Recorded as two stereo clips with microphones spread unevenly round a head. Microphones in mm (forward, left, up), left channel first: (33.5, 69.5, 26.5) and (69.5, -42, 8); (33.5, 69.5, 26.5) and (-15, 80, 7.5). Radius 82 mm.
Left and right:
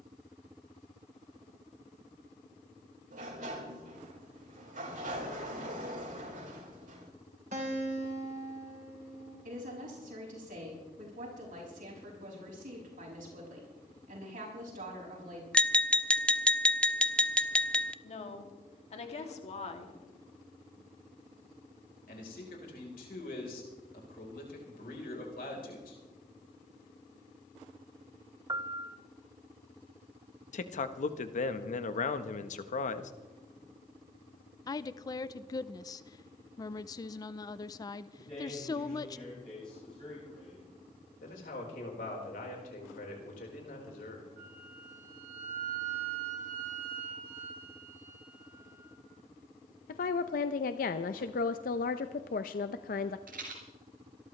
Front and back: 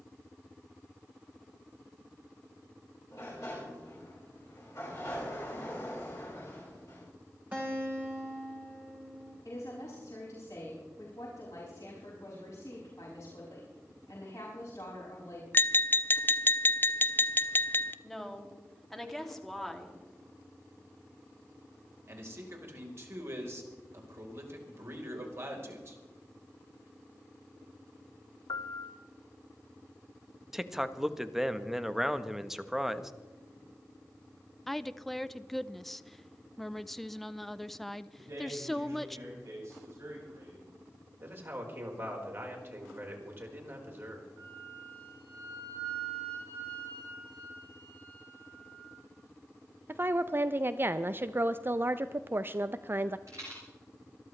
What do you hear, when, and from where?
3.1 s a sliding door: 75° right, 4.5 m
7.5 s a guitar: 115° right, 4 m
9.4 s a woman speaking: 70° right, 6.5 m
15.5 s tapping: 30° left, 0.6 m
18.0 s a woman speaking: 80° left, 2.5 m
22.1 s a man speaking: 140° left, 4 m
28.5 s a piano: 30° right, 0.8 m
30.5 s a man speaking: 90° left, 1.1 m
34.7 s a woman speaking: 135° left, 0.5 m
38.2 s a man speaking: 165° left, 7 m
41.2 s a man speaking: 130° left, 4.5 m
44.4 s a flute: 85° right, 2.5 m
49.9 s a woman speaking: 125° left, 0.5 m
53.3 s a rattle: 115° right, 3 m